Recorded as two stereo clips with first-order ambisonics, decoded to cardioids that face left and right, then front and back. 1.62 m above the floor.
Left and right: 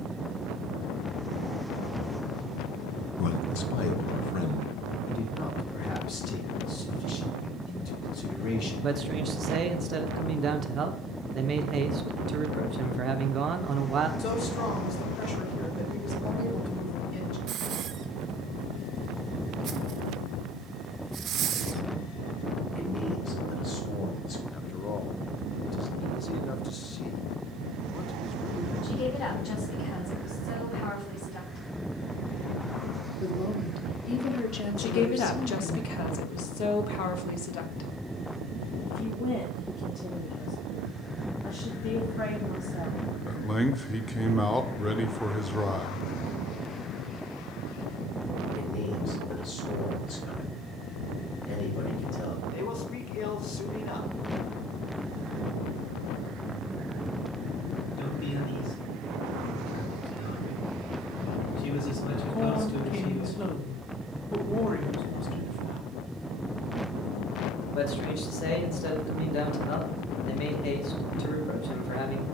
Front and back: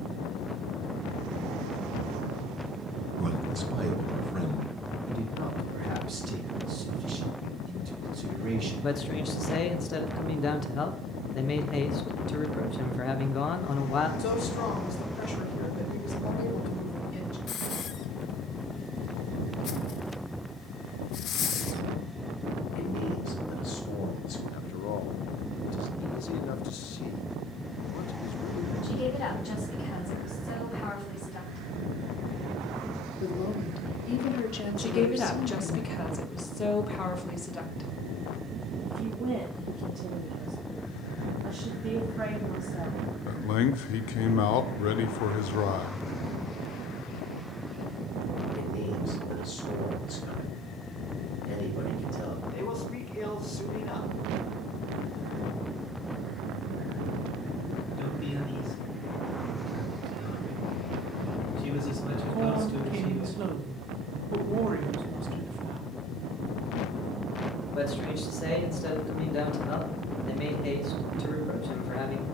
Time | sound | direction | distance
3.2 | a man speaking | 115° left | 0.6 m
5.1 | a man speaking | 125° left | 1.9 m
8.8 | a man speaking | 45° right | 0.5 m
14.2 | a woman speaking | 50° left | 2.5 m
17.5 | a hiss | 45° right | 0.5 m
22.7 | a man speaking | 40° left | 2.5 m
24.5 | a man speaking | 20° left | 0.7 m
28.8 | a woman speaking | 40° left | 5 m
33.2 | a woman speaking | 35° left | 1.1 m
34.8 | a woman speaking | 75° left | 1.1 m
38.8 | a woman speaking | 125° left | 1.4 m
43.3 | a man speaking | 5° left | 0.7 m
48.5 | a man speaking | 65° left | 5 m
52.5 | a man speaking | 75° left | 1.5 m
58.0 | a man speaking | 80° left | 3 m
62.3 | a woman speaking | 155° left | 1.3 m
67.7 | a man speaking | 65° left | 1.7 m